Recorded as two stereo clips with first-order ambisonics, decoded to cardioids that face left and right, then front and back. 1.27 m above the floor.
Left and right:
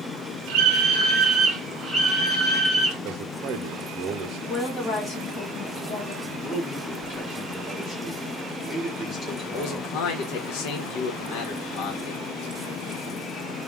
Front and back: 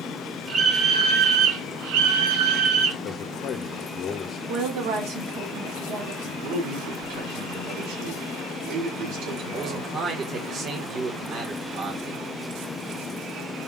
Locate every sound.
0.5 s a scream: 120° right, 0.5 m; by 2.9 s 160° left, 1.4 m
3.0 s a man speaking: 50° right, 0.7 m
4.5 s a woman speaking: 155° left, 1.6 m
6.2 s a man speaking: 160° left, 2.5 m
9.5 s a man speaking: 120° left, 1.1 m